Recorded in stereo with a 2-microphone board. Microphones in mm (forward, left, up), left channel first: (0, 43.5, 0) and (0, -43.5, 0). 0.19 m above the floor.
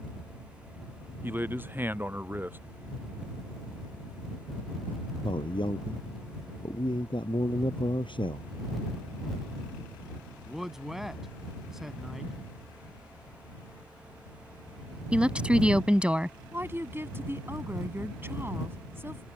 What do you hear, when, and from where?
1.2 s a man speaking: 25° right (ahead or behind)
5.2 s a man speaking: 70° left (ahead or behind)
10.4 s a man speaking: 5° right (ahead or behind)
15.1 s a woman speaking: 15° right (ahead or behind)
16.5 s a woman speaking: 30° right (ahead or behind)